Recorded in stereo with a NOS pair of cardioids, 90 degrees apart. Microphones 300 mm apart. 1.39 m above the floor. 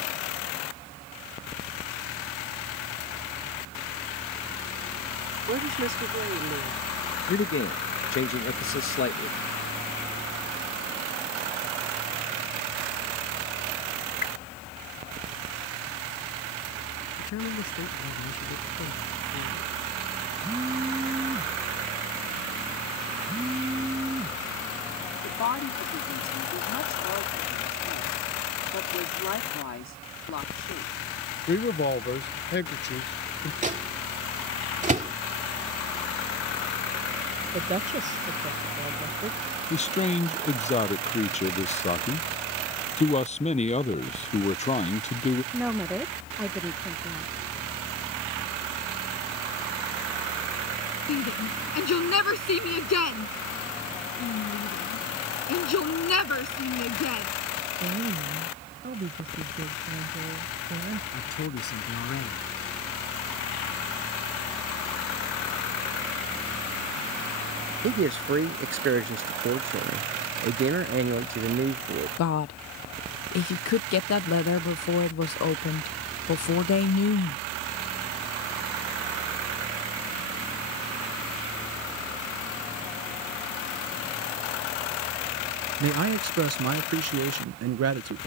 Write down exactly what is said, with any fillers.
Where does Mister Gray live? Read again, changing emphasis slightly. Determine the state combination of the The body of the E T was much larger than the head, but was likewise block-shaped. Three revolvers, handkerchiefs, the Duchess, the strange, exotic creature, this Saki. To us, many others who were trying to do it. No, Mother, I didn't think that. Feed him, and you'll never see me again! And you'll never see me again! Oh, I'll be just as good as I told you something already. He gives free excursions to poor children, a dinner annually to the news board. God, if you could get that letter before it was opened, before they knew. May I express my appreciation and gratitude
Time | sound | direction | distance
5.5 | a woman speaking | 40° right | ?
7.3 | a man speaking | 45° left | ?
14.2 | a whoosh | 30° left | ?
17.2 | a man speaking | 65° left | ?
20.4 | a phone buzzing | 10° right | ?
25.2 | a woman speaking | 65° left | ?
31.5 | a man speaking | 35° left | ?
33.6 | a microwave | 25° right | ?
37.5 | a woman speaking | 25° right | ?
39.7 | a man speaking | 25° left | ?
45.5 | a woman speaking | 5° right | ?
51.1 | a shout | 60° left | ?
57.8 | a woman speaking | 35° right | ?
61.1 | a man speaking | 50° left | ?
67.8 | a man speaking | 45° right | ?
72.2 | a woman speaking | 60° left | ?
85.8 | a man speaking | 60° right | ?